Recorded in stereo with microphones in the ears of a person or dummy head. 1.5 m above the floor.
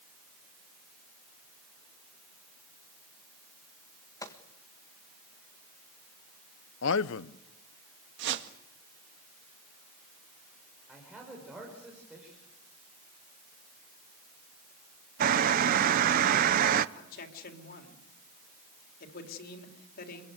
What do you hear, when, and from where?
4.2 s a gunshot: 25° left (ahead or behind), 1.5 m
6.8 s a man speaking: 75° left (ahead or behind), 0.8 m
8.2 s a whoosh: 75° right (ahead or behind), 1.6 m
10.9 s a man speaking: 5° right (ahead or behind), 5 m
15.2 s a bird: 55° right (ahead or behind), 0.9 m
16.9 s a man speaking: 55° left (ahead or behind), 3.5 m